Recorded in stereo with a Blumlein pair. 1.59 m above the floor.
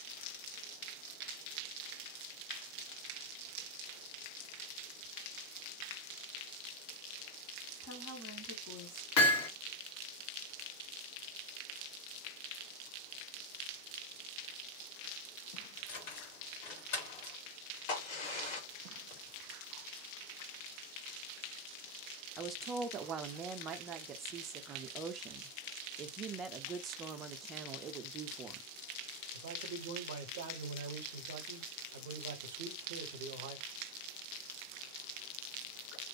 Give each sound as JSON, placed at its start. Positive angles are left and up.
{"t": 7.8, "sound": "a woman speaking", "azimuth_deg": 30, "distance_m": 1.4}
{"t": 9.2, "sound": "hammering", "azimuth_deg": 45, "distance_m": 0.9}
{"t": 15.8, "sound": "keys jangling", "azimuth_deg": 50, "distance_m": 1.4}
{"t": 17.9, "sound": "a crack", "azimuth_deg": 45, "distance_m": 1.3}
{"t": 22.4, "sound": "a woman speaking", "azimuth_deg": -25, "distance_m": 0.5}
{"t": 29.3, "sound": "a man speaking", "azimuth_deg": -55, "distance_m": 0.8}